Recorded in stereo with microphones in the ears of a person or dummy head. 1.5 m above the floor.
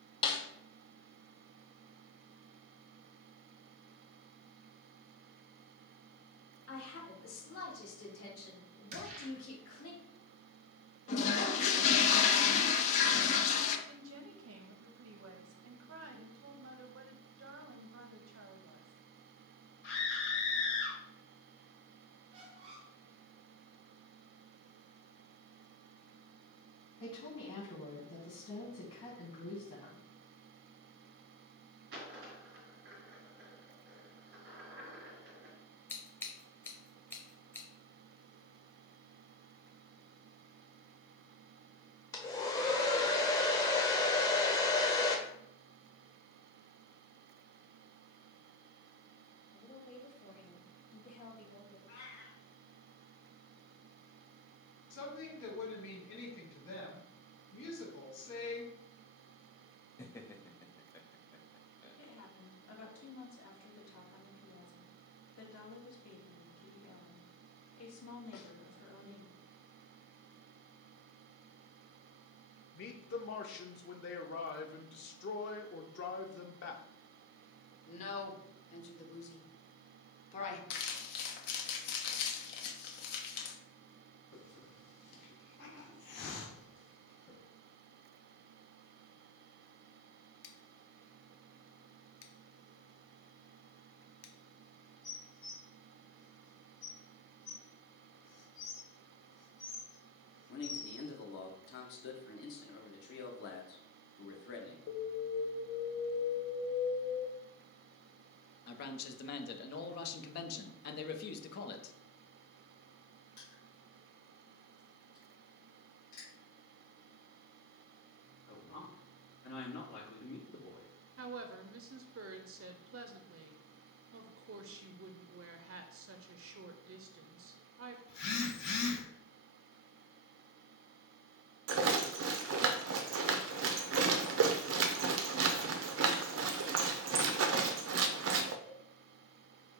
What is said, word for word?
I haven't the slightest intention. What do you keep clean? When Jenny came with the pretty ways and cried and told Mother what a darling brother Charlie was. They told me afterward that the stones had cut and bruised them. Something that wouldn't mean anything to them, musical, say... It happened about two months after the talk on the piazza that Dolly was bathing with Kitty Ellen, a small neighbor of her own age. Meet the Martians when they arrive and destroy or drive them back. No, answered the boozy. All right. Running to the end of the log, Tom stood for an instant over the trio of lads, who were threatening. Our branch has demanded an all-Russian convention, and they refuse to call it. Oh, Mom, and I am not likely to meet the boy. However, Missus Bird said pleasantly, of course you wouldn't wear hats such a short distance. I...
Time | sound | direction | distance
0.2 | a snare drum | 30° left (ahead or behind) | 0.9 m
6.7 | a woman speaking | 80° left | 2 m
8.9 | a gunshot | 45° right (ahead or behind) | 1.0 m
11.1 | a toilet flushing | 40° left (ahead or behind) | 0.7 m
13.9 | a woman speaking | 85° right | 0.8 m
19.8 | a scream | 75° left (ahead or behind) | 1.6 m
22.3 | a squeak | 35° right (ahead or behind) | 1.2 m
27.0 | a woman speaking | 50° left (ahead or behind) | 1.3 m
31.9 | a dropped coin | 65° right (ahead or behind) | 1.6 m
35.9 | scissors | 10° left (ahead or behind) | 0.5 m
42.1 | a hair dryer | 20° left (ahead or behind) | 0.5 m
49.5 | a woman speaking | 50° left (ahead or behind) | 1.4 m
51.9 | a cat meowing | 60° left (ahead or behind) | 2 m
54.9 | a woman speaking | 80° left | 2.5 m
60.0 | laughter | 15° left (ahead or behind) | 0.5 m
62.0 | a woman speaking | 80° left | 1.4 m
68.3 | a snare drum | 55° left (ahead or behind) | 0.5 m
72.7 | a man speaking | 55° left (ahead or behind) | 0.6 m
77.9 | a woman speaking | 45° left (ahead or behind) | 1.1 m
80.7 | crumpling | 60° left (ahead or behind) | 1.0 m
84.3 | a hiss | 70° left (ahead or behind) | 1.8 m
90.4 | scissors | 70° left (ahead or behind) | 0.6 m
95.0 | dishes clattering | 45° left (ahead or behind) | 1.3 m
100.5 | a man speaking | 60° left (ahead or behind) | 0.7 m
104.9 | an alarm | 65° left (ahead or behind) | 0.6 m
108.7 | a man speaking | 60° left (ahead or behind) | 0.7 m
113.4 | crushing | 55° left (ahead or behind) | 1.8 m
118.5 | a man speaking | 60° left (ahead or behind) | 2.5 m
121.2 | a woman speaking | 65° right (ahead or behind) | 0.5 m
128.1 | a phone buzzing | 70° left (ahead or behind) | 1.8 m
131.7 | a rattle | 75° right (ahead or behind) | 0.5 m
138.7 | a cowbell | 40° right (ahead or behind) | 1.4 m